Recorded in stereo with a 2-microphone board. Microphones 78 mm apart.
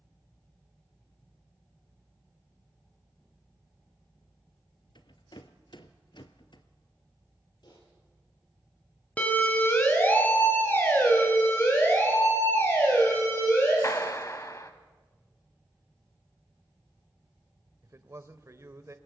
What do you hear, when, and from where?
5.0 s a rattle: 80° left, 1.3 m
7.6 s typing on a keyboard: 70° left (ahead or behind), 5.5 m
9.2 s a siren: 20° left (ahead or behind), 2.5 m; by 13.7 s 30° left (ahead or behind), 8 m
13.8 s a clap: 45° left (ahead or behind), 1.7 m
17.8 s a man speaking: 40° right (ahead or behind), 1.6 m